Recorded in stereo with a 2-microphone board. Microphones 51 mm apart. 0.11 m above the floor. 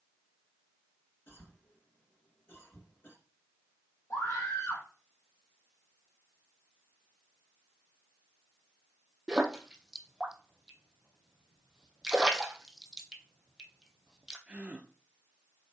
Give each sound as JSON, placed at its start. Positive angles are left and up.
{"t": 1.3, "sound": "a cough", "side_deg": 45, "distance_m": 2.5}
{"t": 4.1, "sound": "a scream", "side_deg": 60, "distance_m": 4.0}
{"t": 9.3, "sound": "a splash", "side_deg": -10, "distance_m": 1.0}
{"t": 14.5, "sound": "a gasp", "side_deg": -25, "distance_m": 1.0}